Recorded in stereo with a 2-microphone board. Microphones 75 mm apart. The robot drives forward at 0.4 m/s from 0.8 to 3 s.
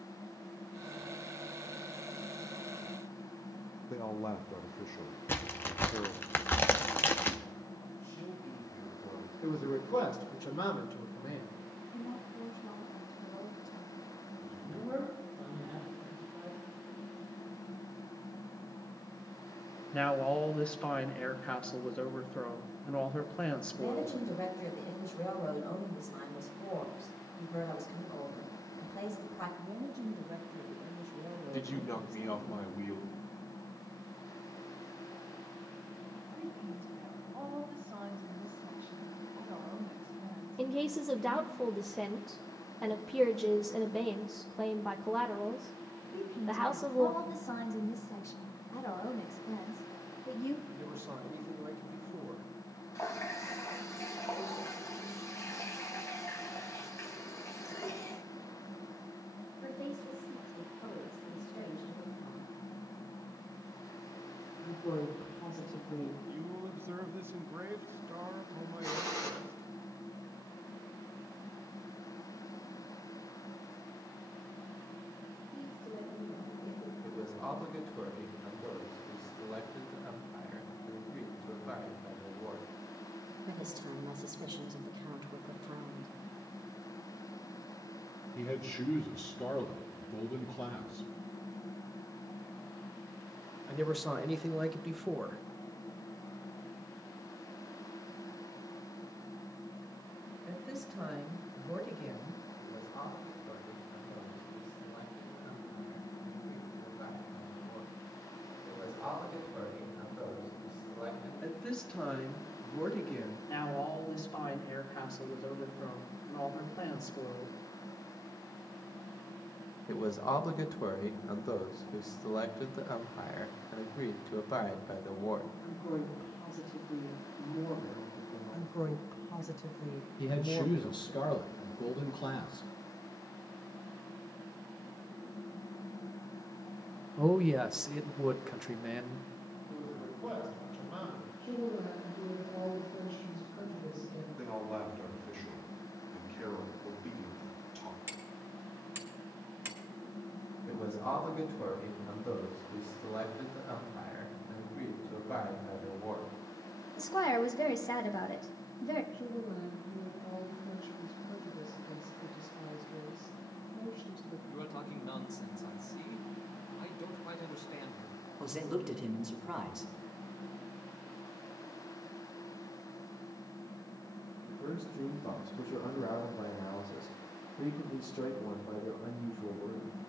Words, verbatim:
They all left artificially. So, it was a request, which amounted to a command. Now all this fine air castle was overthrown, and all her plans spoiled. Managing director of the English railroad owning this line was Forbes. He heard I was coming over, and placed the plaque. Managing director of the English railroad. Did you knock me off my wheel? All the signs in this section have our own extent. In cases of doubtful descent and of peerages and abeyance claimed by collaterals, the House of Lords. All the signs in this section at our own expense. But you never saw anything like it before. Her face was set and colorless and strange to look upon. I'm going positively. You will observe this engraved star upon my own. It was obligatory on those who selected the umpire to agree to abide by the award. By this time, my suspicions of the Count were profound. He had shoes of scarlet, golden clasp. I never saw anything like it before. At this time, Vortigern. It was obligatory on those who selected the umpire to agree to abide by the award. It was obligatory on those who selected. At this time, Vortigern. Now all this fine air castle was overthrown, and all her plans spoiled. It was obligatory on those who selected the umpire and agreed to abide by the award. I'm growing positively morbid over the girl. I'm growing positively He had shoes of scarlet, of golden clasp. Oh yes, it would, countryman. It was a request which amounted. Chauvelin endured all the Frenchmen's prejudice against. They all laughed artificially, and Carol obediently talked. It was obligatory on those who selected the umpire and agreed to abide by the award. The squire was very sad about it. Very. Chauvelin endured all the Frenchmen's prejudice against the despised race. Merged into the. You are talking nonsense, I see. I don't quite understand you. Jose looked at him in surprise. The first dream thoughts, which are unraveled by analysis, frequently strike one by their unusual burden.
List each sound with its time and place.
3.9 s a man speaking: 50° left (ahead or behind), 0.6 m
5.3 s a crack: 30° left (ahead or behind), 0.7 m
8.0 s a man speaking: 40° left (ahead or behind), 5 m
9.4 s a man speaking: 80° left, 3.5 m
11.9 s a woman speaking: 65° left (ahead or behind), 6.5 m
14.4 s a man speaking: 5° left (ahead or behind), 5 m
19.9 s a woman speaking: 15° left (ahead or behind), 1.0 m
23.7 s a woman speaking: 40° left (ahead or behind), 5.5 m
29.6 s a woman speaking: 50° right (ahead or behind), 1.7 m
31.5 s a man speaking: 45° left (ahead or behind), 1.2 m
36.3 s a woman speaking: 30° right (ahead or behind), 2 m
40.6 s a woman speaking: centre (ahead or behind), 0.7 m
46.1 s a woman speaking: 45° left (ahead or behind), 1.8 m
50.7 s a man speaking: 35° right (ahead or behind), 1.4 m
53.0 s a running tap: 40° left (ahead or behind), 1.0 m
59.6 s a woman speaking: 60° left (ahead or behind), 5 m
64.6 s a woman speaking: 70° left (ahead or behind), 3 m
66.3 s a man speaking: 30° right (ahead or behind), 0.7 m
68.8 s a gunshot: 55° left (ahead or behind), 6.5 m
75.5 s a woman speaking: 75° left (ahead or behind), 3.5 m
77.0 s a man speaking: 10° left (ahead or behind), 3.5 m
83.5 s a woman speaking: 65° right (ahead or behind), 1.7 m
88.3 s a man speaking: 40° left (ahead or behind), 1.3 m
93.7 s a man speaking: centre (ahead or behind), 0.9 m
100.5 s a woman speaking: centre (ahead or behind), 2.0 m
102.6 s a man speaking: 80° left, 5 m
108.7 s a man speaking: centre (ahead or behind), 6.5 m
111.4 s a woman speaking: 15° left (ahead or behind), 2.5 m
113.5 s a woman speaking: 55° left (ahead or behind), 2.5 m
119.9 s a man speaking: 55° left (ahead or behind), 1.0 m
125.6 s a woman speaking: 55° left (ahead or behind), 2.5 m
128.5 s a woman speaking: 40° left (ahead or behind), 0.9 m
130.2 s a man speaking: 75° left (ahead or behind), 0.9 m
137.2 s a man speaking: 5° right (ahead or behind), 0.8 m
139.7 s a man speaking: 5° right (ahead or behind), 6 m
141.4 s a woman speaking: 30° left (ahead or behind), 7 m
144.4 s a man speaking: 10° left (ahead or behind), 7.5 m
148.1 s hammering: 35° right (ahead or behind), 1.9 m
150.7 s a man speaking: 30° left (ahead or behind), 5.5 m
157.0 s a woman speaking: 55° left (ahead or behind), 1.2 m
159.1 s a woman speaking: 75° left (ahead or behind), 6.5 m
164.5 s a man speaking: 60° left (ahead or behind), 1.6 m
168.4 s a man speaking: 5° right (ahead or behind), 1.6 m
174.5 s a man speaking: 85° left, 5 m